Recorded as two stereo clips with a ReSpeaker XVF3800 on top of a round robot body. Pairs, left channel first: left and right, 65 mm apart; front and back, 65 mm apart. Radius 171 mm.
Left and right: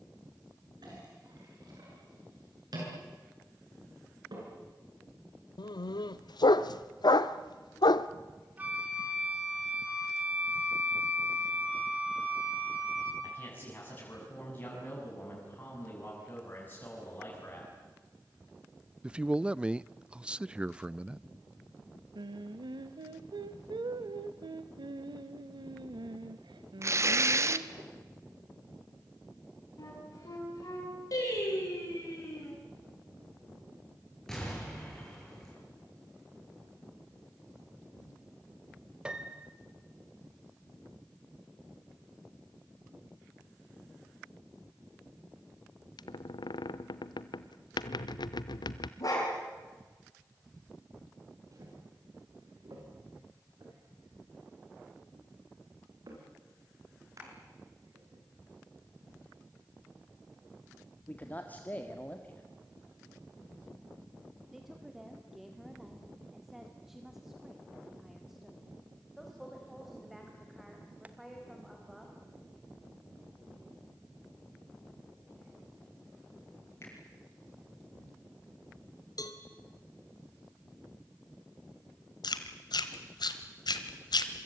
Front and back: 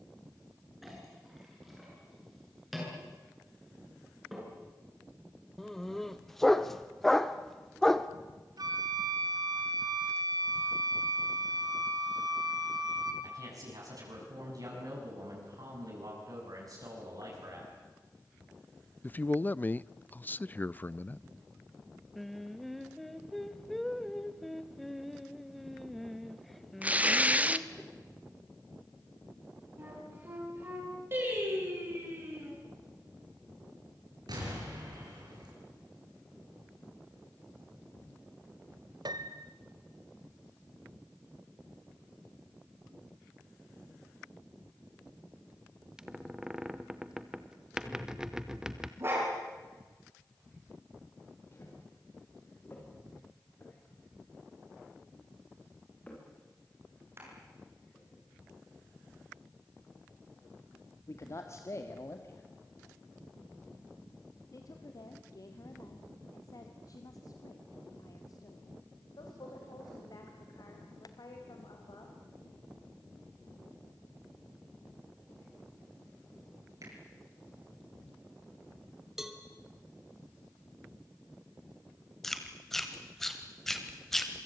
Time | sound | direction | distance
0.8 | a clink | 90° right | 8 m
5.6 | a dog barking | 85° left | 0.7 m
8.6 | a flute | 160° right | 2.5 m
13.2 | a man speaking | 155° left | 7 m
19.0 | a man speaking | 30° right | 0.6 m
22.1 | singing | 90° right | 0.8 m
26.8 | tearing paper | 120° right | 1.3 m
29.8 | a flute | 120° left | 6.5 m
31.1 | singing | 125° left | 6.5 m
34.3 | an explosion | 175° left | 7.5 m
39.0 | a piano | 165° right | 1.2 m
46.0 | a squeak | 100° left | 0.5 m
49.0 | a dog barking | 125° left | 5.5 m
51.5 | footsteps | 50° right | 6.5 m
57.2 | a clap | 130° right | 7.5 m
61.1 | a man speaking | 30° left | 1.9 m
64.5 | a woman speaking | 5° right | 2 m
69.2 | a woman speaking | straight ahead | 4 m
71.0 | tapping | 25° right | 1.5 m
76.8 | a finger snap | 145° left | 8 m
79.2 | a cowbell | 95° left | 2 m
82.2 | chewing | 85° left | 1.4 m